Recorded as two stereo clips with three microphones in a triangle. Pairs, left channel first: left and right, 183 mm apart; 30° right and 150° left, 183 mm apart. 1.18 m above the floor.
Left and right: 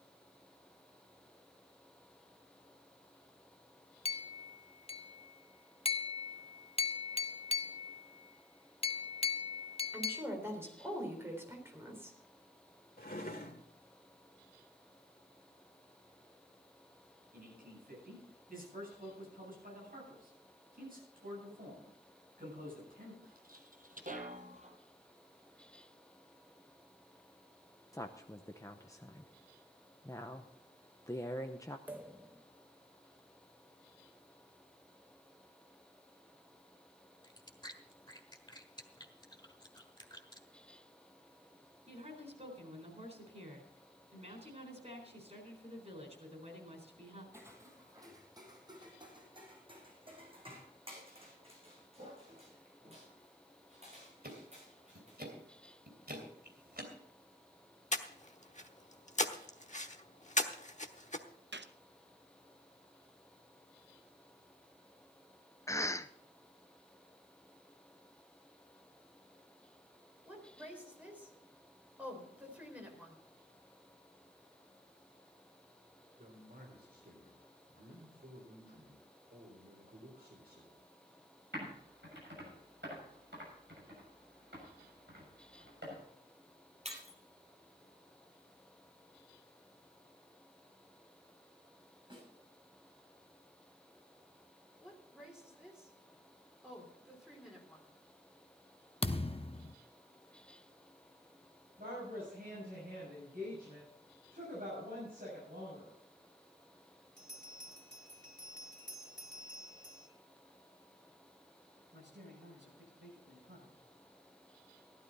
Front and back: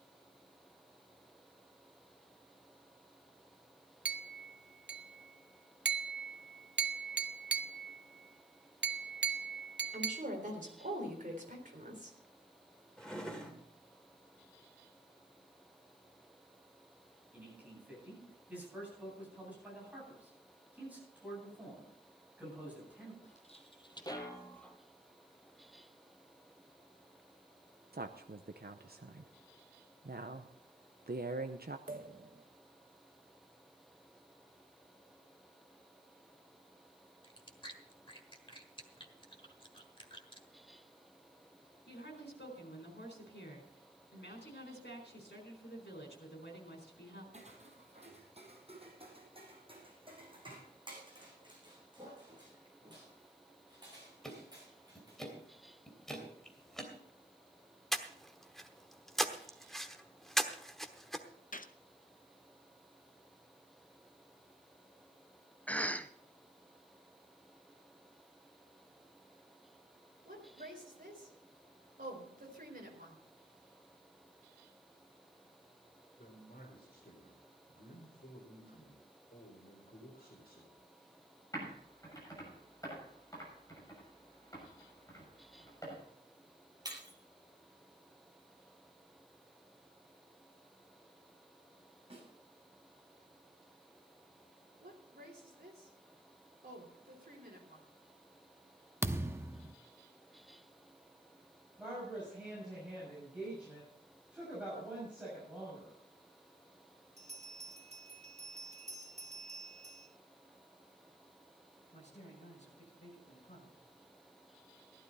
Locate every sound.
4.0 s a clink: 145° left, 0.6 m
9.9 s a woman speaking: 165° right, 3.5 m
13.0 s a drawer: 55° left, 2 m
17.3 s a man speaking: 130° right, 9.5 m
23.2 s footsteps: 70° right, 2 m; by 24.8 s 120° right, 1.5 m
27.9 s a woman speaking: 160° left, 0.7 m
31.9 s a pop: 170° right, 1.1 m
37.2 s chewing: 25° left, 1.4 m
41.9 s a woman speaking: 40° right, 4 m
47.3 s footsteps: 165° right, 2.5 m; by 55.2 s 140° right, 7.5 m
54.2 s ticking: 120° right, 3 m
57.9 s breathing: 55° left, 1.0 m
61.5 s a gunshot: 75° right, 0.7 m
65.7 s a cough: 40° left, 0.6 m
70.2 s a woman speaking: 170° right, 3.5 m
76.2 s a man speaking: 60° right, 4 m
81.5 s typing on a keyboard: 100° right, 7 m
86.8 s breaking glass: 140° right, 4 m
92.1 s a snare drum: 155° right, 6.5 m
94.8 s a woman speaking: 175° right, 4 m
99.0 s a thud: 90° left, 0.6 m
101.8 s a woman speaking: 125° right, 6.5 m
107.2 s a bell: 100° left, 1.6 m
111.9 s a man speaking: 80° right, 7 m